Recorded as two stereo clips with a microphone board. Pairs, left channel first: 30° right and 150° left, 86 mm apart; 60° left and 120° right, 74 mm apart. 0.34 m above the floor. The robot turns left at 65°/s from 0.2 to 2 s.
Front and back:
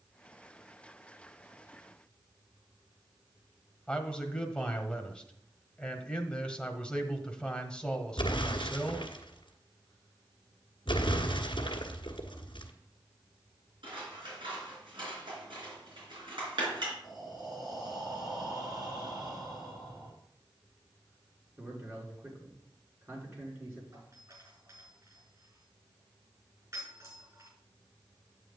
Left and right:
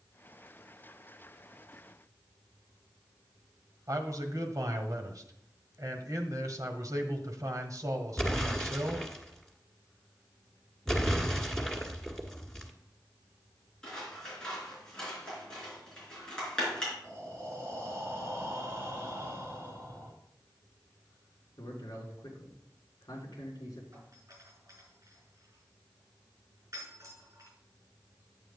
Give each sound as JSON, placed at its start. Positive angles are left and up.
{"t": 3.9, "sound": "a man speaking", "azimuth_deg": -105, "distance_m": 1.5}
{"t": 8.2, "sound": "an explosion", "azimuth_deg": -25, "distance_m": 1.4}
{"t": 13.8, "sound": "scissors", "azimuth_deg": 140, "distance_m": 4.5}
{"t": 17.0, "sound": "breathing", "azimuth_deg": -175, "distance_m": 2.5}
{"t": 21.6, "sound": "a man speaking", "azimuth_deg": 95, "distance_m": 4.5}
{"t": 23.9, "sound": "a doorbell", "azimuth_deg": -165, "distance_m": 5.5}